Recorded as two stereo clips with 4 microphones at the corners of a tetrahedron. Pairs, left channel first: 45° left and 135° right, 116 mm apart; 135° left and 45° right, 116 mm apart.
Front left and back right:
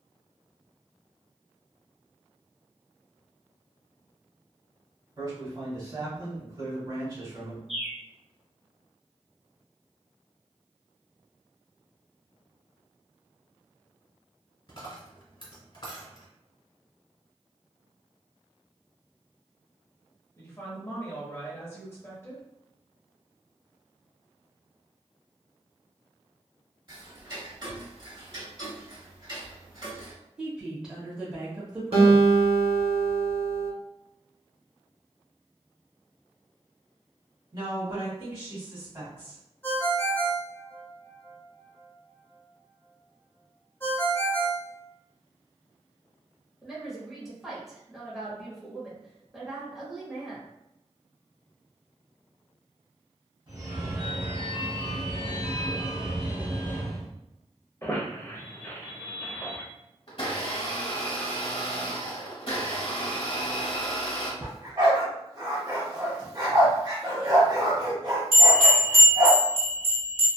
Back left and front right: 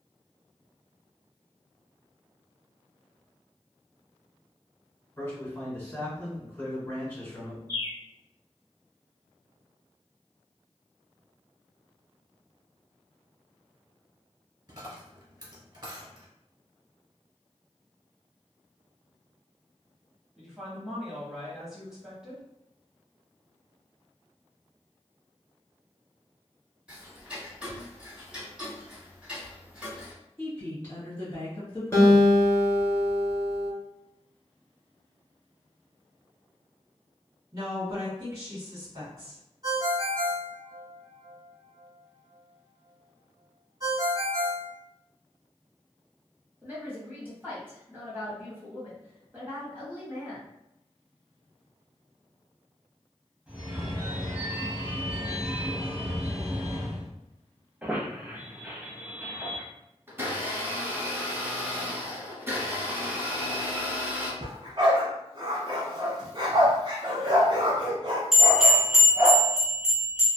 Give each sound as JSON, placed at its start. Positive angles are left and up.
{"t": 5.2, "sound": "a man speaking", "azimuth_deg": -165, "distance_m": 1.8}
{"t": 7.7, "sound": "a bird", "azimuth_deg": -45, "distance_m": 0.9}
{"t": 14.7, "sound": "a dropped coin", "azimuth_deg": 0, "distance_m": 1.2}
{"t": 20.4, "sound": "a woman speaking", "azimuth_deg": 30, "distance_m": 0.9}
{"t": 26.9, "sound": "ticking", "azimuth_deg": -120, "distance_m": 1.9}
{"t": 30.4, "sound": "a woman speaking", "azimuth_deg": 155, "distance_m": 1.1}
{"t": 31.9, "sound": "a guitar", "azimuth_deg": -160, "distance_m": 1.1}
{"t": 37.5, "sound": "a woman speaking", "azimuth_deg": -85, "distance_m": 1.7}
{"t": 39.6, "sound": "a ringtone", "azimuth_deg": -20, "distance_m": 1.2}
{"t": 46.6, "sound": "a woman speaking", "azimuth_deg": -55, "distance_m": 1.1}
{"t": 53.5, "sound": "a phone ringing", "azimuth_deg": -120, "distance_m": 0.9}
{"t": 57.8, "sound": "a squeak", "azimuth_deg": 10, "distance_m": 0.7}
{"t": 60.1, "sound": "a blender", "azimuth_deg": 15, "distance_m": 1.1}
{"t": 64.4, "sound": "a dog barking", "azimuth_deg": -85, "distance_m": 0.8}
{"t": 68.3, "sound": "a bell", "azimuth_deg": -125, "distance_m": 1.2}